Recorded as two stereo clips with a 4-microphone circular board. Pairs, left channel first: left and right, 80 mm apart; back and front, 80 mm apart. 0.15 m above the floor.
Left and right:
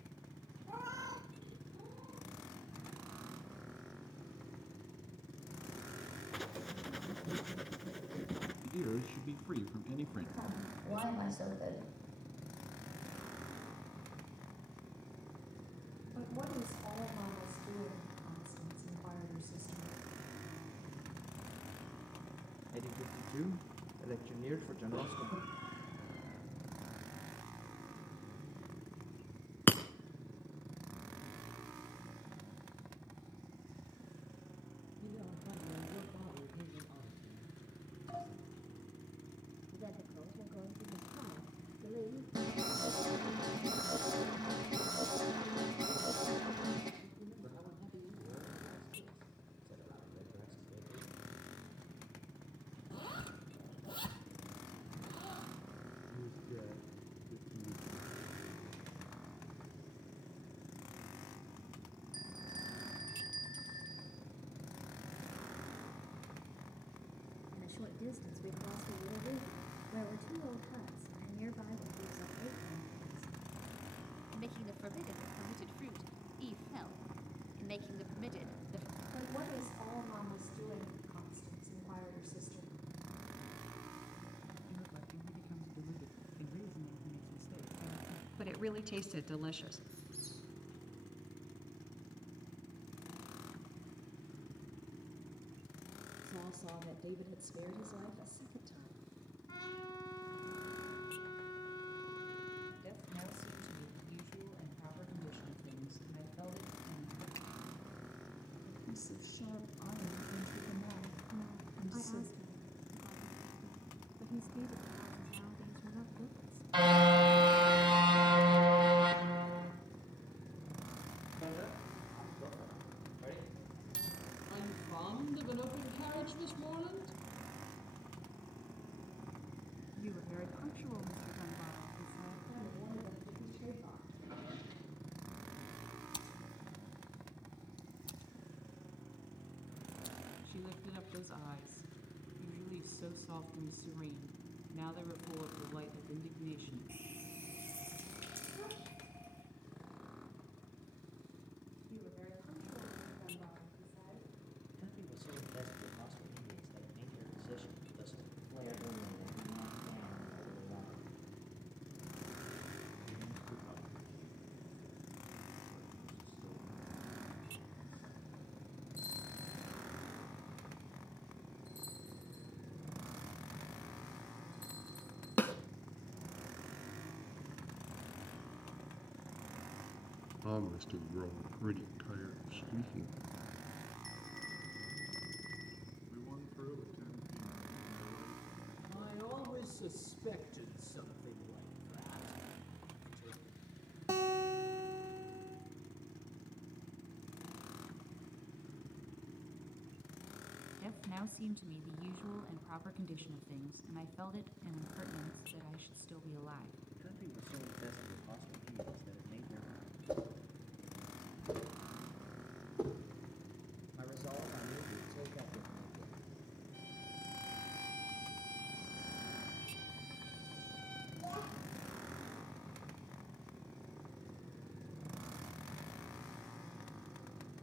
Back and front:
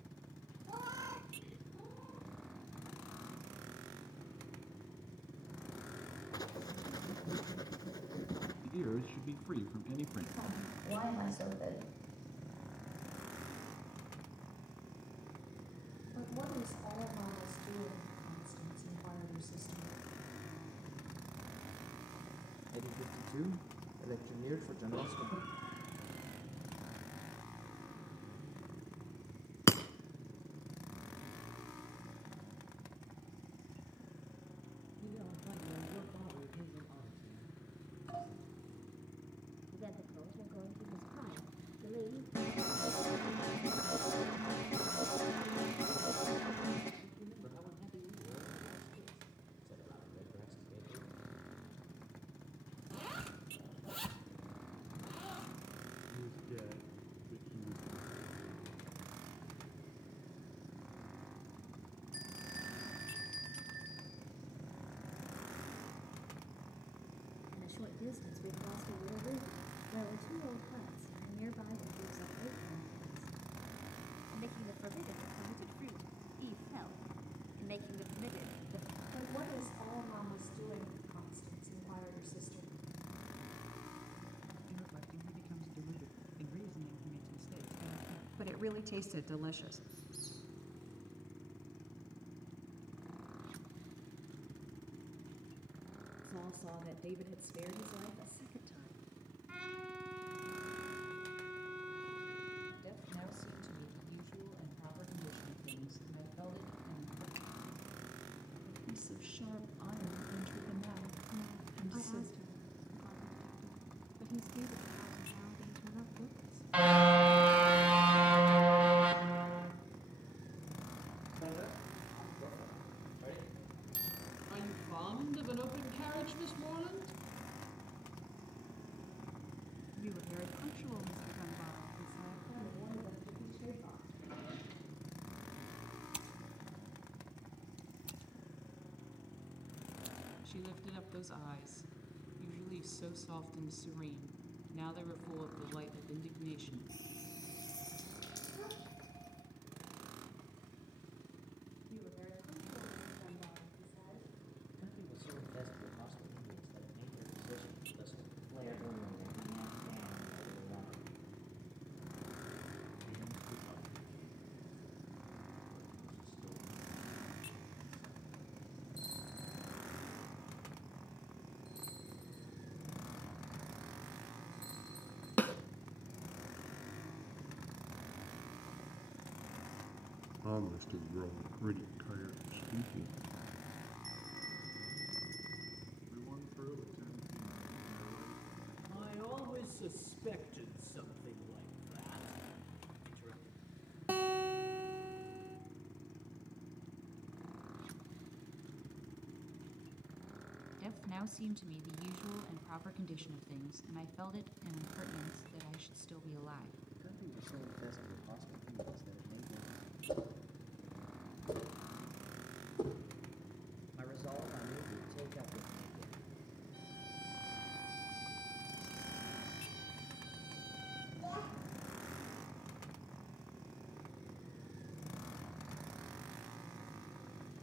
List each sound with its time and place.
0.7 s a cat meowing: 25° right, 1.0 m; by 2.3 s 125° right, 1.3 m
6.3 s writing: straight behind, 0.9 m
8.6 s a man speaking: 145° left, 1.3 m
10.4 s a woman speaking: 125° right, 9 m
16.1 s a woman speaking: 155° right, 4.5 m
22.7 s a man speaking: 25° right, 1.9 m
24.9 s a cough: 140° right, 9.5 m
29.7 s breaking glass: 145° left, 0.9 m
35.0 s a man speaking: 130° right, 3.5 m
38.1 s dishes clattering: 120° right, 8 m
39.7 s a woman speaking: 70° right, 1.7 m
42.4 s an alarm: 120° right, 4 m
47.0 s a man speaking: 90° right, 4 m
52.9 s a zipper: 95° left, 1.7 m
56.1 s a man speaking: 95° left, 1.8 m
62.1 s a bell: 105° right, 2.5 m
67.5 s a woman speaking: 140° left, 2.5 m
74.3 s a woman speaking: 5° right, 1.1 m
79.0 s a woman speaking: 165° right, 6.5 m
84.7 s a man speaking: 75° left, 1.4 m
88.4 s a woman speaking: 15° right, 1.4 m
89.9 s a squeak: 145° right, 4.5 m
96.2 s a woman speaking: 70° right, 3 m
99.5 s a trumpet: 80° left, 3 m
102.8 s a woman speaking: 145° left, 3.5 m
107.3 s a finger snap: 50° left, 2 m
108.7 s a woman speaking: 75° left, 2 m
111.3 s a woman speaking: 65° right, 1.5 m
116.7 s a car horn: 75° right, 2 m
121.4 s a bicycle bell: 170° left, 5.5 m
124.5 s a woman speaking: 105° left, 4 m
129.9 s a woman speaking: 125° left, 1.0 m
132.5 s a woman speaking: 125° right, 7 m
134.1 s a drawer: 130° right, 5.5 m
136.1 s scissors: 75° left, 1.4 m
140.4 s a woman speaking: 100° right, 1.7 m
146.9 s a running tap: 150° right, 2.5 m
148.6 s a gasp: 155° left, 5.5 m
151.8 s a woman speaking: 165° left, 9 m
154.7 s a man speaking: 175° left, 5 m
158.4 s a man speaking: 135° left, 7 m
163.1 s a man speaking: 160° left, 7 m
169.0 s a bell: 155° right, 9 m
175.4 s a snare drum: 135° left, 1.0 m
180.4 s a man speaking: 15° right, 1.3 m
184.0 s a bell: 175° left, 1.8 m
186.1 s a man speaking: 40° left, 1.9 m
188.9 s a man speaking: 125° left, 2.5 m
194.1 s a guitar: 55° right, 0.8 m
200.8 s a woman speaking: 60° right, 1.1 m
206.9 s a man speaking: 15° left, 1.9 m
208.8 s a whoosh: 165° right, 3 m
213.9 s a man speaking: 75° right, 2 m
216.7 s a violin: 155° left, 4.5 m
221.2 s a child speaking: 145° left, 3.5 m